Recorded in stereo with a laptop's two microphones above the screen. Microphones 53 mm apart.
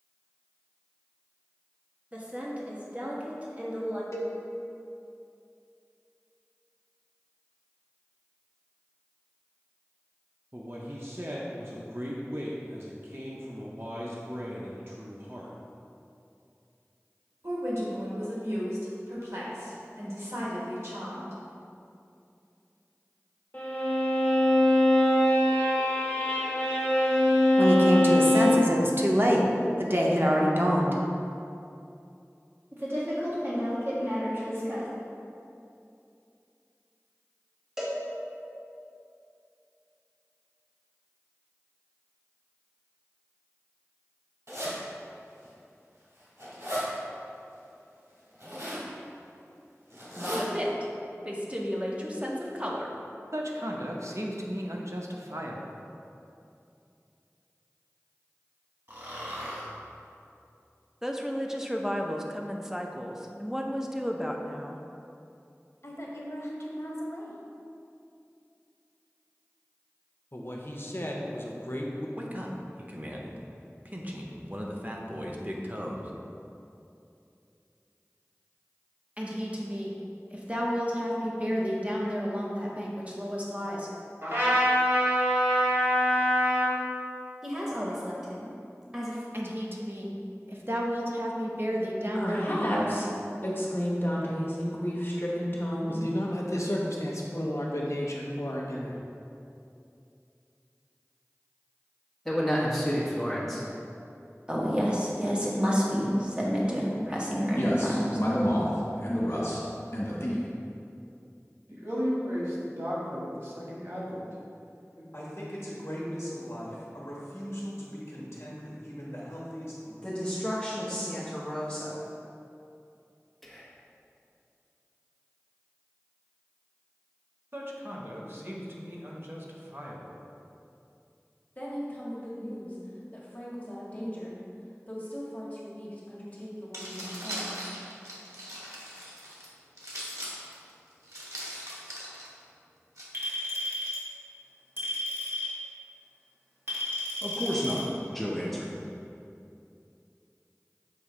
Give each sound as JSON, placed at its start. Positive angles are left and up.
{"t": 2.1, "sound": "a woman speaking", "side_deg": -25, "distance_m": 1.3}
{"t": 4.1, "sound": "a cowbell", "side_deg": 65, "distance_m": 0.7}
{"t": 10.5, "sound": "a man speaking", "side_deg": -45, "distance_m": 0.5}
{"t": 17.4, "sound": "a woman speaking", "side_deg": -60, "distance_m": 1.5}
{"t": 23.5, "sound": "a violin", "side_deg": 30, "distance_m": 1.4}
{"t": 27.6, "sound": "a woman speaking", "side_deg": -45, "distance_m": 0.7}
{"t": 32.7, "sound": "a woman speaking", "side_deg": -50, "distance_m": 1.9}
{"t": 37.8, "sound": "a cowbell", "side_deg": -10, "distance_m": 1.4}
{"t": 44.5, "sound": "a zipper", "side_deg": -75, "distance_m": 1.9}
{"t": 50.2, "sound": "a woman speaking", "side_deg": -25, "distance_m": 0.7}
{"t": 53.3, "sound": "a man speaking", "side_deg": -70, "distance_m": 0.6}
{"t": 58.9, "sound": "snoring", "side_deg": -50, "distance_m": 1.2}
{"t": 61.0, "sound": "a woman speaking", "side_deg": -10, "distance_m": 0.5}
{"t": 65.8, "sound": "a woman speaking", "side_deg": 60, "distance_m": 1.0}
{"t": 70.3, "sound": "a man speaking", "side_deg": 45, "distance_m": 0.7}
{"t": 72.2, "sound": "a man speaking", "side_deg": -35, "distance_m": 0.6}
{"t": 79.2, "sound": "a woman speaking", "side_deg": -25, "distance_m": 0.8}
{"t": 84.2, "sound": "a trumpet", "side_deg": -55, "distance_m": 1.7}
{"t": 87.4, "sound": "a woman speaking", "side_deg": -30, "distance_m": 0.6}
{"t": 89.3, "sound": "a woman speaking", "side_deg": -45, "distance_m": 0.9}
{"t": 92.2, "sound": "a woman speaking", "side_deg": 45, "distance_m": 1.3}
{"t": 95.9, "sound": "a man speaking", "side_deg": 70, "distance_m": 0.8}
{"t": 102.2, "sound": "a man speaking", "side_deg": 5, "distance_m": 1.5}
{"t": 104.5, "sound": "a woman speaking", "side_deg": -20, "distance_m": 1.3}
{"t": 107.5, "sound": "a man speaking", "side_deg": 60, "distance_m": 1.5}
{"t": 111.7, "sound": "a man speaking", "side_deg": -60, "distance_m": 1.3}
{"t": 115.1, "sound": "a man speaking", "side_deg": 55, "distance_m": 1.2}
{"t": 120.0, "sound": "a woman speaking", "side_deg": 20, "distance_m": 1.0}
{"t": 123.4, "sound": "whispering", "side_deg": 5, "distance_m": 1.2}
{"t": 127.5, "sound": "a man speaking", "side_deg": -50, "distance_m": 0.7}
{"t": 131.6, "sound": "a woman speaking", "side_deg": 30, "distance_m": 1.5}
{"t": 136.7, "sound": "keys jangling", "side_deg": -75, "distance_m": 1.2}
{"t": 143.1, "sound": "a clink", "side_deg": -55, "distance_m": 2.0}
{"t": 147.2, "sound": "a man speaking", "side_deg": 5, "distance_m": 0.7}